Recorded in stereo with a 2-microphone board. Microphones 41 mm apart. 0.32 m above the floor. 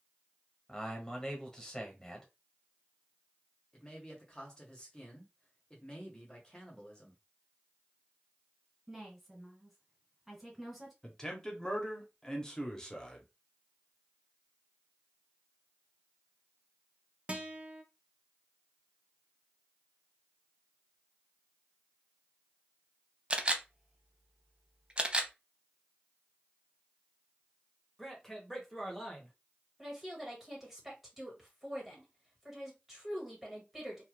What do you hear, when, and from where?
0.7 s a man speaking: 10° left (ahead or behind), 1.2 m
3.7 s a man speaking: 20° left (ahead or behind), 1.3 m
8.9 s a woman speaking: 5° right (ahead or behind), 1.9 m
11.0 s a man speaking: 15° left (ahead or behind), 0.9 m
17.3 s a guitar: 30° right (ahead or behind), 0.5 m
23.3 s a camera shutter: 30° right (ahead or behind), 0.5 m
28.0 s a man speaking: 10° left (ahead or behind), 1.1 m
29.8 s a woman speaking: 5° right (ahead or behind), 1.8 m